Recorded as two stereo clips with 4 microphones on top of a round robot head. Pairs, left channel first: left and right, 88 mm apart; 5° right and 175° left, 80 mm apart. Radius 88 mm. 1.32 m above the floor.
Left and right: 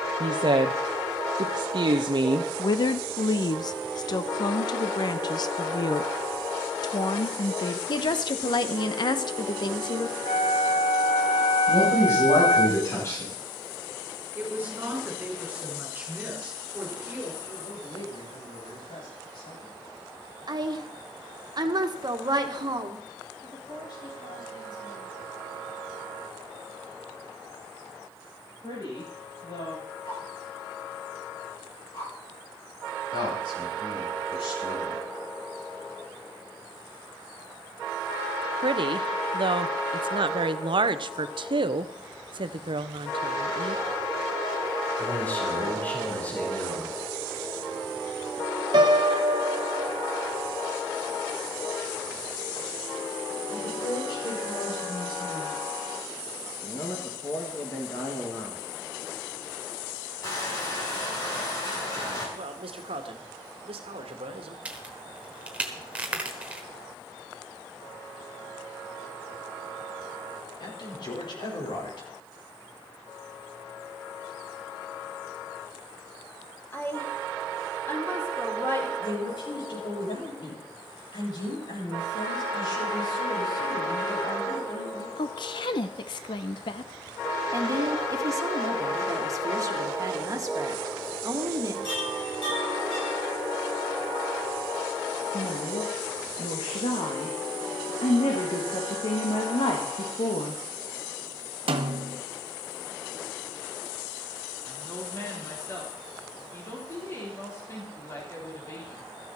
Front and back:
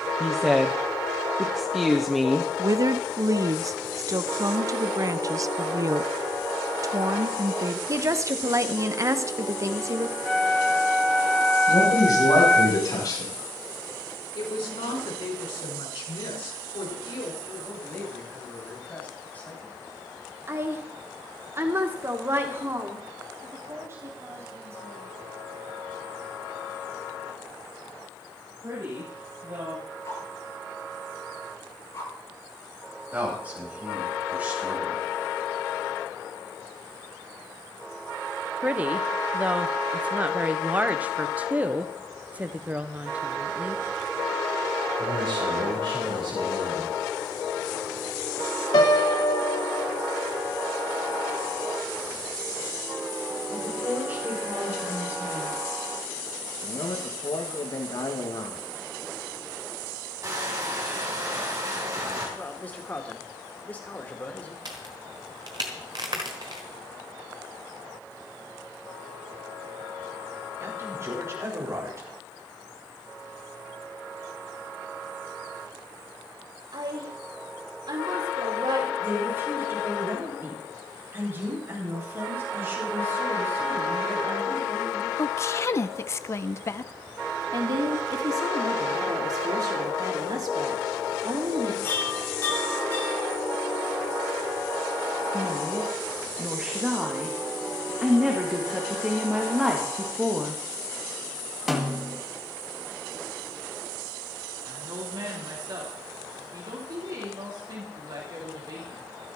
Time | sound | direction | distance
0.2 | a woman speaking | 100° right | 0.8 m
2.6 | a woman speaking | 130° left | 0.6 m
7.9 | a woman speaking | 125° left | 1.1 m
10.2 | a flute | 70° left | 1.4 m
11.7 | a man speaking | 30° left | 9 m
14.3 | a woman speaking | 20° right | 5 m
17.4 | a man speaking | 65° left | 9 m
20.5 | a woman speaking | 125° right | 1.7 m
23.4 | a woman speaking | 120° left | 5.5 m
28.6 | a woman speaking | 120° left | 8.5 m
30.1 | a whoosh | 45° left | 9.5 m
33.1 | a man speaking | 105° left | 9 m
38.6 | a woman speaking | 115° right | 0.7 m
45.0 | a man speaking | 160° left | 4.5 m
48.7 | a piano | 45° right | 1.2 m
53.5 | a woman speaking | 110° left | 7 m
56.6 | a man speaking | 25° left | 2 m
60.2 | crushing | 130° left | 6 m
62.4 | a man speaking | 80° right | 1.5 m
64.7 | a crack | 155° right | 1.1 m
70.6 | a man speaking | 120° left | 5 m
76.7 | a woman speaking | 150° left | 5.5 m
79.0 | a woman speaking | 115° left | 9 m
85.2 | a woman speaking | 45° left | 0.7 m
87.5 | a woman speaking | 140° right | 1.9 m
91.8 | a chime | 55° left | 9.5 m
95.3 | a woman speaking | 95° left | 1.9 m
101.7 | a snare drum | 100° right | 1.7 m
104.7 | a woman speaking | 145° left | 4 m